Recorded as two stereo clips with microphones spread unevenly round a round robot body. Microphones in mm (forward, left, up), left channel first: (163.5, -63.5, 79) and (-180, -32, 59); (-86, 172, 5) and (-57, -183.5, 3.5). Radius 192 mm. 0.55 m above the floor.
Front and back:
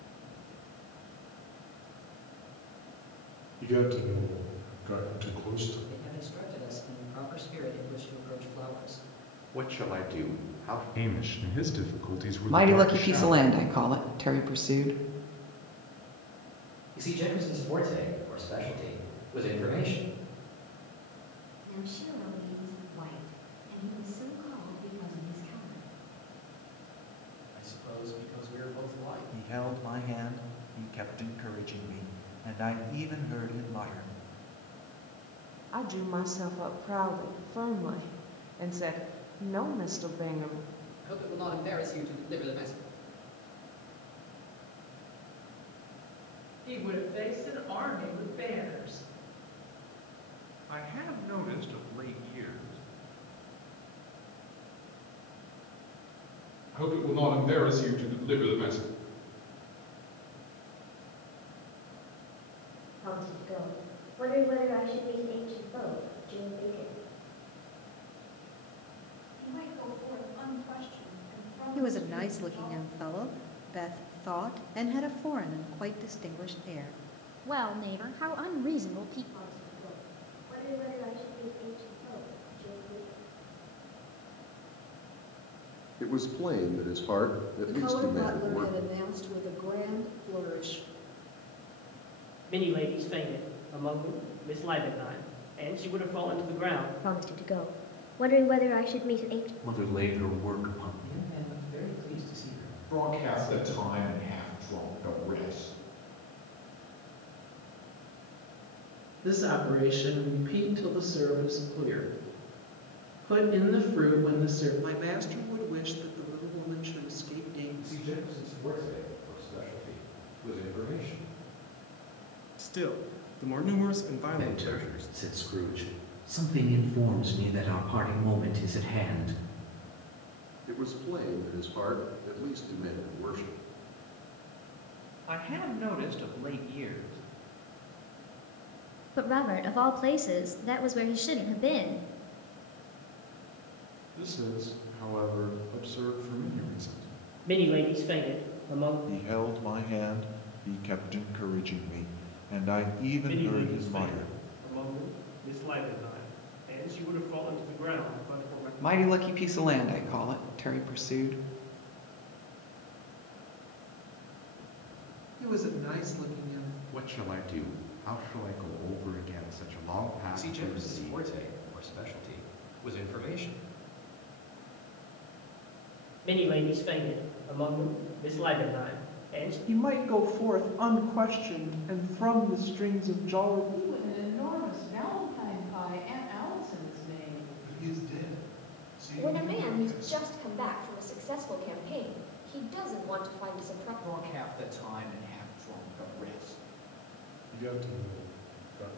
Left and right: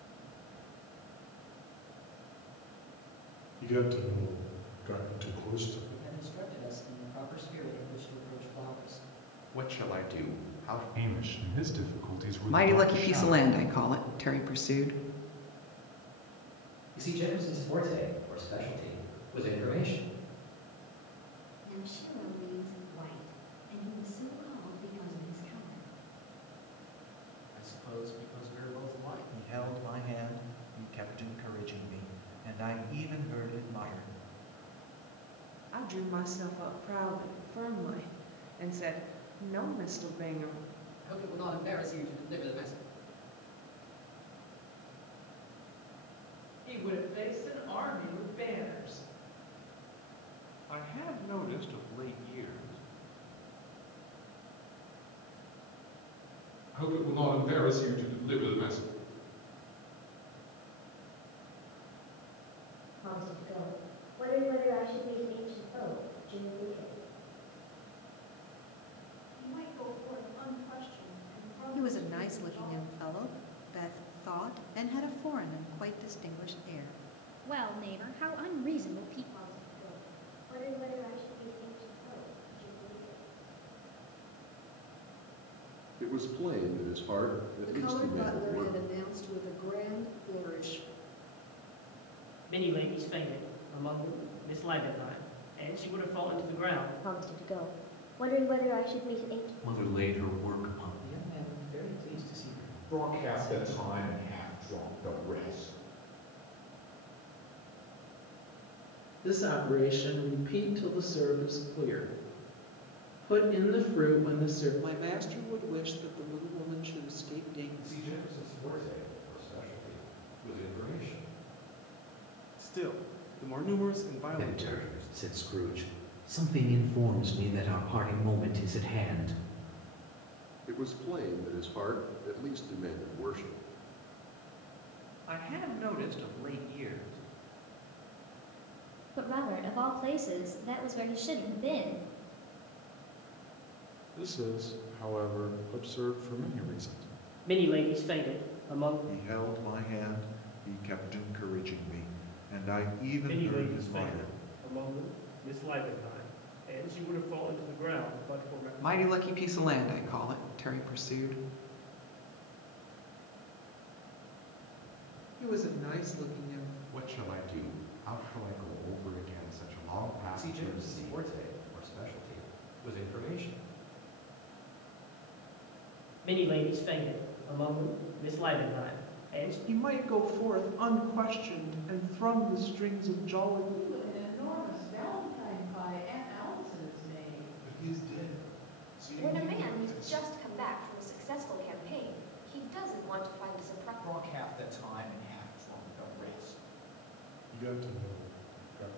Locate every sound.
3.6 s a man speaking: 95° left, 1.7 m; by 5.8 s 155° left, 4 m
5.9 s a man speaking: 35° left, 3 m
9.5 s a man speaking: 95° left, 1.2 m
10.9 s a man speaking: 60° right, 1.3 m
12.5 s a woman speaking: 120° left, 0.7 m
17.0 s a man speaking: 90° left, 3 m
21.6 s a woman speaking: 125° left, 3 m
27.5 s a man speaking: 60° left, 3 m
29.3 s a man speaking: 85° right, 1.6 m
35.7 s a woman speaking: 120° right, 1.0 m
41.0 s a man speaking: 50° left, 2.5 m
46.6 s a woman speaking: 100° left, 4.5 m
50.7 s a man speaking: 160° left, 1.3 m
56.7 s a man speaking: 85° left, 4 m
63.0 s a woman speaking: 80° left, 2.5 m
69.4 s a woman speaking: 60° left, 4 m
71.8 s a woman speaking: 85° left, 0.7 m
77.5 s a woman speaking: 125° right, 0.6 m
79.3 s a woman speaking: 45° left, 4.5 m
86.0 s a man speaking: 75° right, 1.0 m
87.7 s a woman speaking: 125° left, 1.2 m
92.5 s a man speaking: 90° left, 1.8 m
97.0 s a woman speaking: 30° left, 0.7 m
99.6 s a man speaking: 75° left, 1.4 m
101.0 s a man speaking: 75° left, 4 m
102.9 s a man speaking: 25° left, 1.8 m
109.2 s a woman speaking: 150° left, 1.6 m
114.8 s a woman speaking: 155° right, 1.3 m
117.8 s a man speaking: 45° left, 4.5 m
122.6 s a man speaking: 15° left, 0.9 m
124.4 s a man speaking: 145° right, 1.3 m
130.7 s a man speaking: 170° right, 1.7 m
135.3 s a man speaking: 135° right, 1.4 m
139.2 s a woman speaking: 25° right, 0.8 m
144.2 s a man speaking: 175° right, 1.4 m
147.5 s a man speaking: 175° right, 1.1 m
149.1 s a man speaking: 60° left, 0.8 m
153.2 s a man speaking: 150° right, 2.5 m
158.8 s a woman speaking: 60° left, 0.9 m
165.4 s a woman speaking: 150° left, 1.9 m
166.9 s a man speaking: 55° right, 1.4 m
170.3 s a man speaking: 10° left, 1.9 m
176.2 s a man speaking: 70° left, 2.5 m
179.7 s a woman speaking: 110° right, 1.4 m
183.7 s a woman speaking: 35° left, 1.8 m
187.6 s a man speaking: 60° left, 4.5 m
189.2 s a woman speaking: 115° right, 2.5 m
194.0 s a man speaking: 105° left, 3.5 m
197.5 s a man speaking: 130° right, 2.0 m